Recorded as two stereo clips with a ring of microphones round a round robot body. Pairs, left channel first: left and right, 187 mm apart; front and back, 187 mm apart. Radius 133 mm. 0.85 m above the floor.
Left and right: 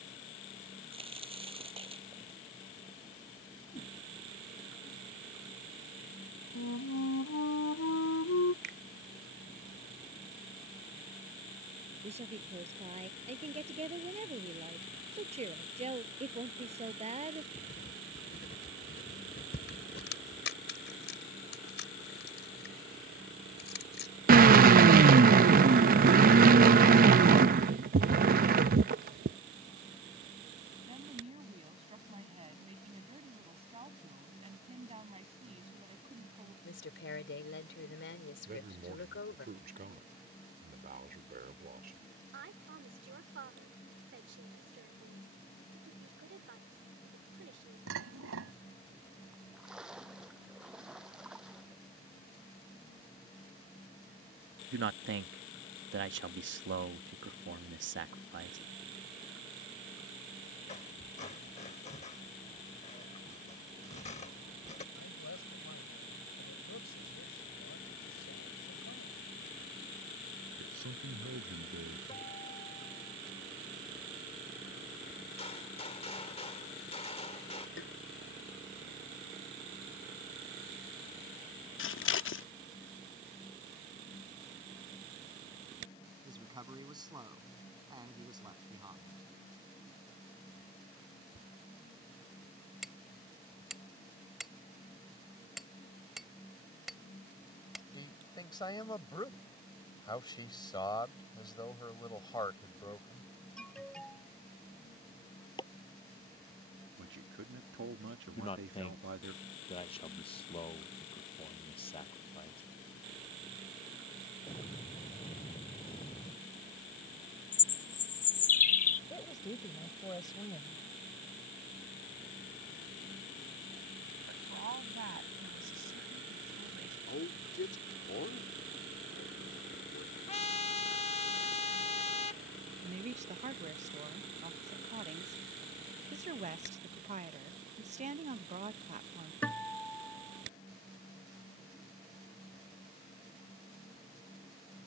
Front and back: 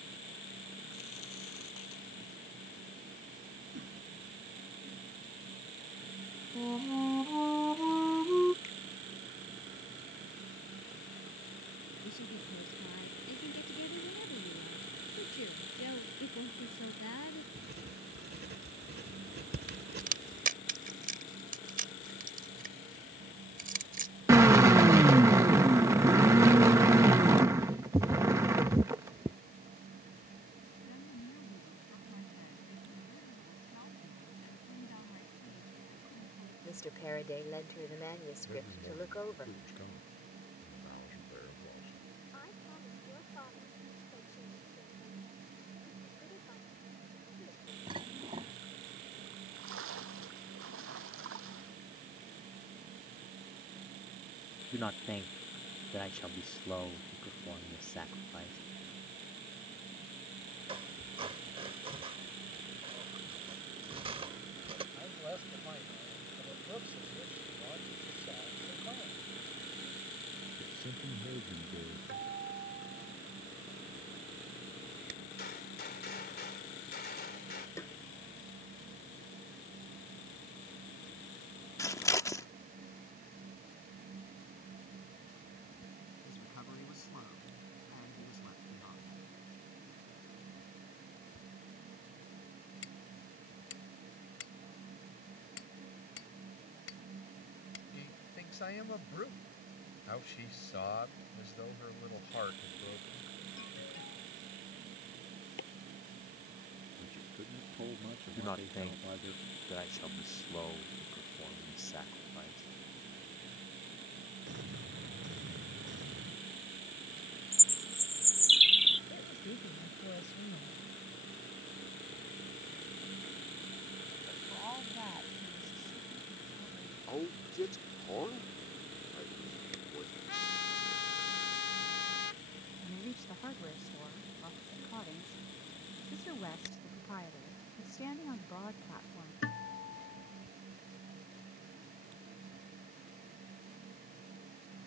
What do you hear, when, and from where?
0.9 s a crack: 30° right
3.7 s a whoosh: 160° left
6.5 s a flute: 90° left
8.6 s a finger snap: 65° right
12.0 s a woman speaking: 35° right
17.6 s writing: 145° left
19.7 s a crack: 140° left
24.3 s a drill: 110° right
30.9 s a woman speaking: 30° right
36.6 s a woman speaking: 75° left
38.5 s a man speaking: 50° right
42.3 s a woman speaking: 80° right
47.9 s dishes clattering: 105° right
49.3 s a splash: straight behind
54.7 s a man speaking: 85° right
60.7 s a squeak: 130° left
65.0 s a man speaking: 100° left
70.6 s a man speaking: 120° right
72.1 s a guitar: 160° left
75.4 s a gunshot: 35° left
77.8 s a snare drum: 75° left
81.8 s scissors: 75° left
86.2 s a man speaking: 20° right
91.3 s a thud: 145° right
92.8 s hammering: straight ahead
97.9 s a man speaking: 20° left
103.6 s an alarm: 5° left
105.6 s chopping: 20° left
107.0 s a man speaking: 125° right
108.3 s a man speaking: 60° left
114.5 s an explosion: 165° left
117.5 s a bird: 90° left
119.1 s a woman speaking: 20° left
124.3 s a woman speaking: 90° right
127.1 s a man speaking: 70° left
130.3 s a trumpet: 30° left
132.8 s a woman speaking: 65° right
139.4 s a guitar: 5° left